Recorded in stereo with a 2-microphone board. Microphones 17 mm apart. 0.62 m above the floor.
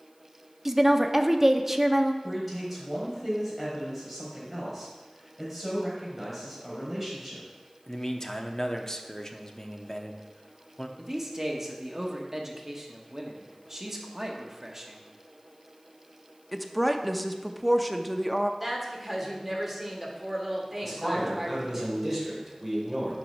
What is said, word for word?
He's been over every day to cheer my... Where he takes one thing as evidence of something else, and so recognizes a relationship. In the meantime, another excursion was being invented. One of these days of the over-education of women, she's quite refreshing. Its brightness is proportioned to the art. That's because you've never seen the poor little thing. It's fire, out of his own district. We ignore it.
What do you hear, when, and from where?
0.7 s a woman speaking: 20° right (ahead or behind), 0.6 m
2.2 s a man speaking: 5° right (ahead or behind), 3.5 m
7.9 s a man speaking: 30° left (ahead or behind), 0.8 m
11.0 s a man speaking: 25° right (ahead or behind), 1.2 m
16.5 s a woman speaking: centre (ahead or behind), 0.5 m
18.6 s a woman speaking: 10° right (ahead or behind), 1.8 m
20.8 s a man speaking: 10° right (ahead or behind), 3 m